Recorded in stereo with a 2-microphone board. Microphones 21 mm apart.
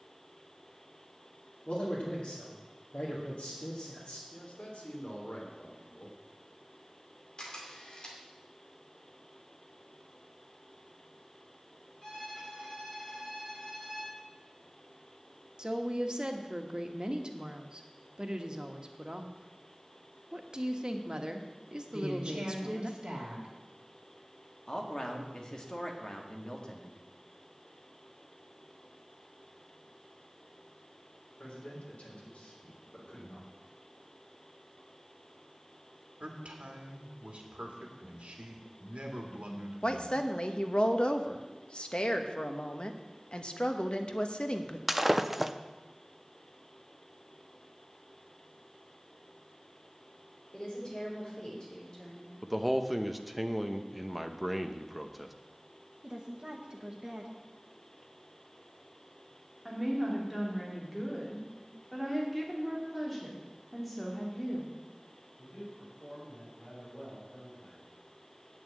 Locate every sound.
1.7 s a man speaking: 85° left, 2 m
4.3 s a man speaking: 85° left, 2.5 m
7.4 s a camera shutter: 40° left (ahead or behind), 2.5 m
12.0 s a violin: 30° left (ahead or behind), 5.5 m
15.6 s a woman speaking: 40° right (ahead or behind), 1.2 m
21.9 s a woman speaking: 45° right (ahead or behind), 2.5 m
24.7 s a man speaking: 35° left (ahead or behind), 1.8 m
31.4 s a man speaking: 70° left (ahead or behind), 3.5 m
36.2 s a man speaking: 75° right (ahead or behind), 2 m
39.8 s a woman speaking: 55° left (ahead or behind), 1.0 m
44.9 s breaking glass: 10° right (ahead or behind), 0.5 m
50.5 s a woman speaking: 35° left (ahead or behind), 4 m
52.4 s a man speaking: 5° right (ahead or behind), 0.8 m
56.0 s a woman speaking: 30° right (ahead or behind), 1.0 m
59.6 s a woman speaking: centre (ahead or behind), 2.5 m
65.4 s a man speaking: 35° left (ahead or behind), 5 m